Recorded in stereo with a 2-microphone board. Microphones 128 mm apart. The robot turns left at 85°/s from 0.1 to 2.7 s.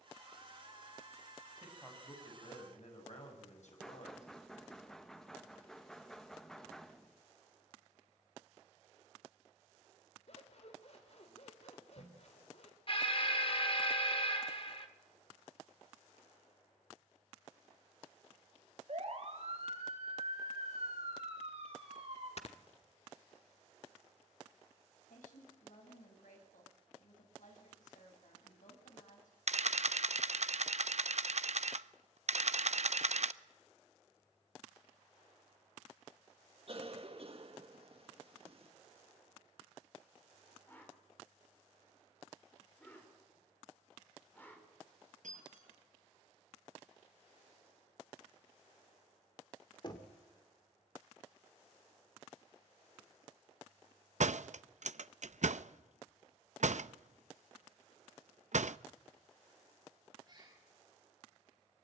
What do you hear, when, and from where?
1.6 s a man speaking: 150° right, 7 m; by 4.3 s 115° left, 7 m
3.8 s knocking: 5° left (ahead or behind), 1.3 m
10.3 s scissors: 55° left (ahead or behind), 3 m
12.9 s an alarm: 45° left (ahead or behind), 2 m
18.9 s a siren: 55° right (ahead or behind), 4.5 m; by 22.3 s 50° right (ahead or behind), 7.5 m
22.4 s snoring: 55° left (ahead or behind), 1.4 m
25.1 s a woman speaking: 85° left, 8.5 m
29.5 s a camera shutter: 65° right (ahead or behind), 0.7 m
36.7 s a cough: 50° right (ahead or behind), 1.9 m
40.7 s a whoosh: 15° left (ahead or behind), 4.5 m
45.2 s breaking glass: 85° right, 7.5 m
49.8 s knocking: 35° left (ahead or behind), 2 m
54.2 s a door slam: 70° right (ahead or behind), 0.6 m
60.3 s a bird: 30° right (ahead or behind), 9.5 m